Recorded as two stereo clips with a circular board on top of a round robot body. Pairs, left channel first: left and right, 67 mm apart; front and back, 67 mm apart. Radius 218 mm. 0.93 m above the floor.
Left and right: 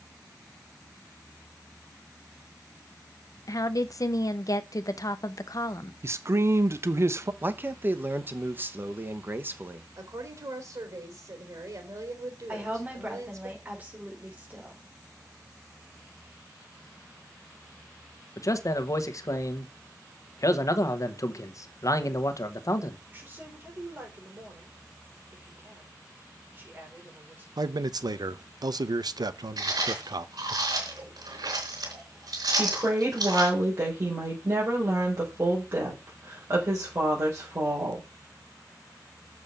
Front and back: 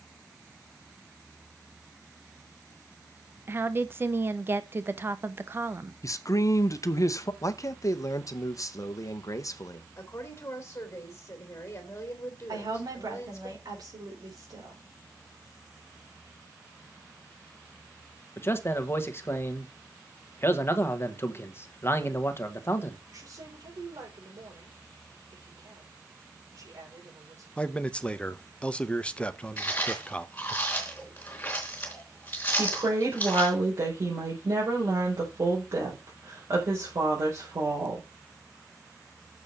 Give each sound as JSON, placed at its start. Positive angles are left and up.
{"t": 3.5, "sound": "a woman speaking", "azimuth_deg": 125, "distance_m": 1.2}
{"t": 6.0, "sound": "a man speaking", "azimuth_deg": -40, "distance_m": 1.0}
{"t": 7.4, "sound": "a man speaking", "azimuth_deg": -30, "distance_m": 1.4}
{"t": 10.0, "sound": "a woman speaking", "azimuth_deg": -55, "distance_m": 2.5}
{"t": 12.5, "sound": "a woman speaking", "azimuth_deg": -155, "distance_m": 4.5}
{"t": 18.4, "sound": "a man speaking", "azimuth_deg": 55, "distance_m": 1.4}
{"t": 23.1, "sound": "a woman speaking", "azimuth_deg": -150, "distance_m": 5.5}
{"t": 27.6, "sound": "a man speaking", "azimuth_deg": -75, "distance_m": 1.0}
{"t": 29.6, "sound": "chewing", "azimuth_deg": -70, "distance_m": 4.0}
{"t": 32.5, "sound": "a woman speaking", "azimuth_deg": -140, "distance_m": 5.0}